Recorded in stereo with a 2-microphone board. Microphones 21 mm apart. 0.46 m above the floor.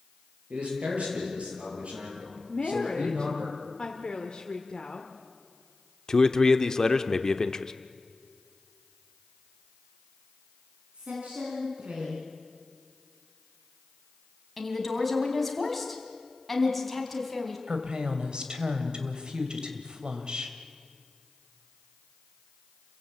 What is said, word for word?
It is Paris business about which I know. So lean Marriage? on her. I fairly shrieked out. Two or three of these letters may be of interest. Section three. Any of the doors or windows forced? And the detective fairly... Her paleness turned to a fugitive flush.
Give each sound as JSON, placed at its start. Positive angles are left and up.
{"t": 0.5, "sound": "a man speaking", "side_deg": -80, "distance_m": 8.5}
{"t": 2.5, "sound": "a woman speaking", "side_deg": 35, "distance_m": 1.6}
{"t": 6.1, "sound": "a man speaking", "side_deg": 25, "distance_m": 1.0}
{"t": 10.9, "sound": "a woman speaking", "side_deg": -70, "distance_m": 4.5}
{"t": 14.6, "sound": "a woman speaking", "side_deg": 0, "distance_m": 3.5}
{"t": 17.7, "sound": "a woman speaking", "side_deg": -50, "distance_m": 2.5}